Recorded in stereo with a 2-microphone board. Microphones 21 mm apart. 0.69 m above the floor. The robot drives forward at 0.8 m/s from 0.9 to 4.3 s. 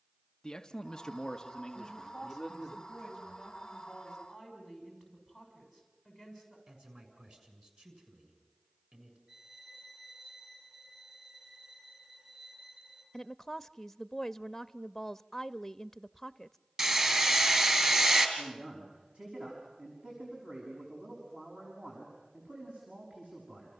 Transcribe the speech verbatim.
The excellent Mister Morris was an Englishman, and he lived in Possibly the the boys were knocking the balls idly into the pockets against the Answer my questions truthfully, and it And at McCloskey's, the boys were knocking the balls idly into the pockets. When done, take it up and thicken the gravy with a little flour and water and put in a small piece of butter.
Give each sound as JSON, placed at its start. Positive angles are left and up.
{"t": 0.4, "sound": "a man speaking", "side_deg": 35, "distance_m": 1.2}
{"t": 1.8, "sound": "a woman speaking", "side_deg": -20, "distance_m": 5.0}
{"t": 6.7, "sound": "a man speaking", "side_deg": -55, "distance_m": 7.0}
{"t": 9.3, "sound": "a violin", "side_deg": -30, "distance_m": 5.5}
{"t": 13.1, "sound": "a woman speaking", "side_deg": 10, "distance_m": 0.5}
{"t": 16.8, "sound": "hammering", "side_deg": -30, "distance_m": 3.5}
{"t": 18.4, "sound": "a man speaking", "side_deg": -70, "distance_m": 6.5}